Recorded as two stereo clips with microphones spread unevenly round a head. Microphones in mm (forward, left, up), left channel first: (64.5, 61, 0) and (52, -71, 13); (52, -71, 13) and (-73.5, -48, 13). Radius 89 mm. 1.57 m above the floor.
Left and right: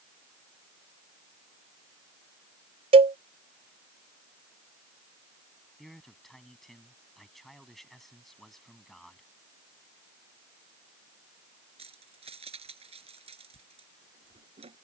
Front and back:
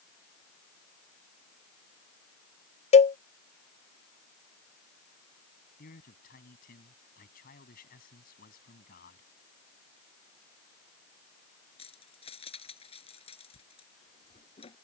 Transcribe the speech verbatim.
Spirit of Tiny Tim, thy childish essence was from God.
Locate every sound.
2.9 s a cowbell: 45° right
5.8 s a man speaking: 5° right
11.8 s keys jangling: 55° right